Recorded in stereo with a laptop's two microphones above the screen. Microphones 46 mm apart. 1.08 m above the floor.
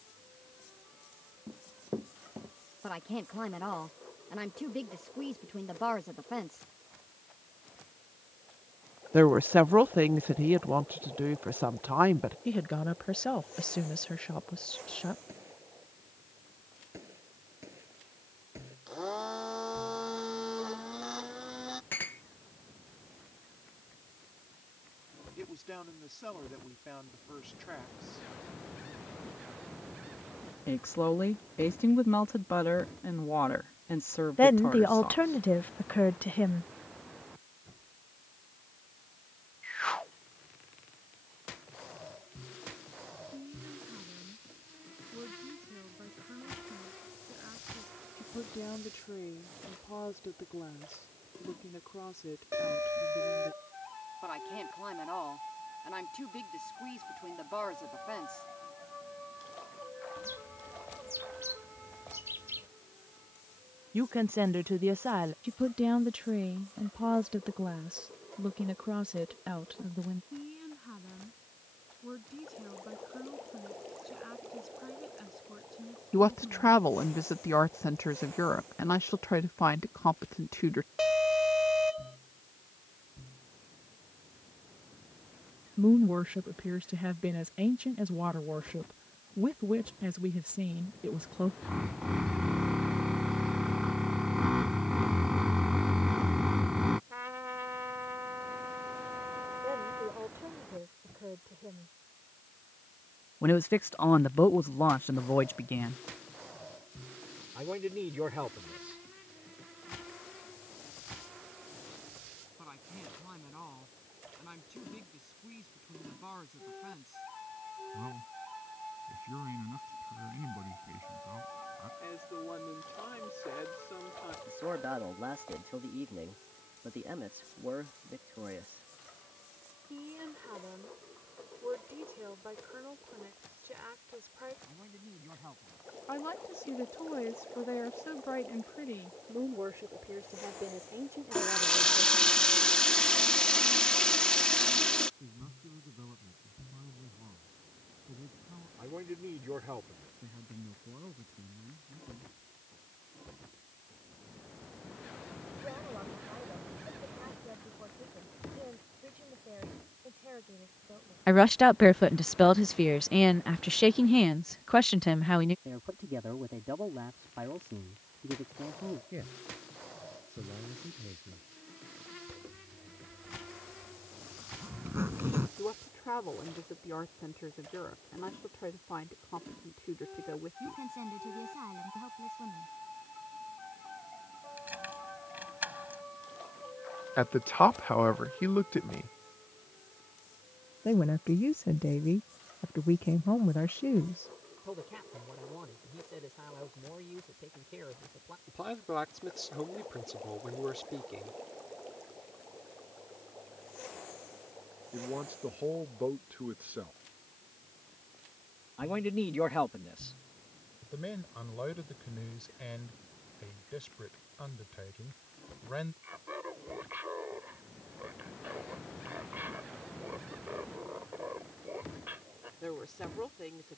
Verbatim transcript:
But I can't climb at all, and I'm too big to squeeze between the bars of the fence. There were several things that he had wanted to do for some time, but she had gone up herself as soon as her shop was shut. It was down in the cellar that we found the first tracks. Bake slowly, basting with melted butter and water, and serve with tartar sauce. Then the alternative occurred to him. He put down the tray and paused at the glass, looking across it out of the window. But I can't climb at all, and I'm too big to squeeze between the bars of the fence. You can send her to the asylum. She put down the tray and paused at the glass, looking across it out of the window. He and Helen were detailed by Colonel Plymouth to act as private escort to Miss You want to travel and visit the art centers of Europe, and I shall try to find a competent tutor. Moon worship appears to have been as ancient as water worship, with which, as we have seen, it was close. To him. When it was fixed on, the boat was launched and the voyage began. I'm going to need your help in this. But I can't climb at all, and I'm too big to squeeze between the bars of the fence. Well, if you're ain't enough to tire anybody's patience out. I... As the London Times said, sometime... The sore battle lasted till the evening, but the Emmets were victorious. He and Helen were detailed by Colonel Plymouth to act as private. I'm going to need your help. I like to see the toys, for they are so bright and pretty. Moon worship appears to have been as ancient as water worship. His muscular development is horribly wrong. But his power... I'm going to need your help in this. There had been no quarrel between them. Nothing. He ran along the highway, took the path led before taken, and, reaching the ferry, interrogated the boatman. I rushed out barefoot and dispelled his fears, and, after shaking hands, questioned him how he knew. They are put together with a double-lapped spiral seam to give expansion. Yes, so long as he pays me. You want to travel and visit the art centers of Europe, and I shall try to find a competent tutor to go with you. You can send her to the asylum for helpless women. At the top, however, he looked at me. They went after you, said Davy, after we came home with our shoes. I told the captain what I wanted, and he said as how I was more use at taking care of the supply. Apply the blacksmith's homely principle when you are speaking. It wants the whole boat to itself. I'm going to need your help in this. The men unloaded the canoes and, a desperate undertaking, ran... I better watch out. I can come and catch you whenever I want. There were several things that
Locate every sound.
1.5 s running footsteps: 60° right (ahead or behind)
2.8 s a woman speaking: 5° left (ahead or behind)
9.1 s a woman speaking: 45° right (ahead or behind)
12.4 s a woman speaking: 20° left (ahead or behind)
15.3 s a gunshot: 90° right
18.9 s a blender: 15° right (ahead or behind)
21.9 s a clink: 40° left (ahead or behind)
25.4 s a man speaking: centre (ahead or behind)
30.7 s a woman speaking: 60° left (ahead or behind)
34.4 s a woman speaking: 35° left (ahead or behind)
39.6 s a whoosh: 15° left (ahead or behind)
43.3 s a woman speaking: 80° right
48.2 s a woman speaking: 85° left
52.5 s an alarm: 75° right (ahead or behind)
54.2 s a woman speaking: 20° left (ahead or behind)
60.2 s a bird: 70° right (ahead or behind)
63.9 s a woman speaking: 55° right (ahead or behind)
65.4 s a woman speaking: 20° right (ahead or behind)
70.3 s a woman speaking: 5° right (ahead or behind)
76.1 s a woman speaking: 80° left
81.0 s an alarm: 15° right (ahead or behind)
85.8 s a woman speaking: 30° right (ahead or behind)
91.6 s a drill: 10° right (ahead or behind)
97.1 s a trumpet: 60° right (ahead or behind)
99.6 s a woman speaking: 60° right (ahead or behind)
103.4 s a man speaking: 50° left (ahead or behind)
107.5 s a man speaking: 25° right (ahead or behind)
112.6 s a woman speaking: 5° right (ahead or behind)
117.9 s a man speaking: 70° right (ahead or behind)
122.0 s a woman speaking: 65° left (ahead or behind)
124.5 s a man speaking: 45° right (ahead or behind)
129.9 s a woman speaking: 50° right (ahead or behind)
134.7 s a man speaking: 40° right (ahead or behind)
136.1 s a woman speaking: 65° left (ahead or behind)
139.3 s a woman speaking: 80° right
141.3 s a running tap: 20° left (ahead or behind)
145.2 s a man speaking: 80° right
148.8 s a man speaking: 55° right (ahead or behind)
150.2 s a man speaking: 75° right (ahead or behind)
155.6 s a woman speaking: 40° right (ahead or behind)
161.3 s a woman speaking: 5° left (ahead or behind)
165.7 s a man speaking: 70° right (ahead or behind)
169.1 s a man speaking: 80° right
172.3 s a zipper: 55° right (ahead or behind)
175.6 s a woman speaking: 70° left (ahead or behind)
180.6 s a woman speaking: 80° right
184.6 s keys jangling: 40° right (ahead or behind)
187.2 s a man speaking: 35° left (ahead or behind)
190.8 s a woman speaking: 45° left (ahead or behind)
194.6 s a man speaking: 5° right (ahead or behind)
198.5 s a man speaking: centre (ahead or behind)
204.9 s a man speaking: 35° right (ahead or behind)
208.8 s a man speaking: 20° left (ahead or behind)
210.8 s a man speaking: 10° left (ahead or behind)
216.0 s laughter: 45° right (ahead or behind)
222.6 s a woman speaking: 5° left (ahead or behind)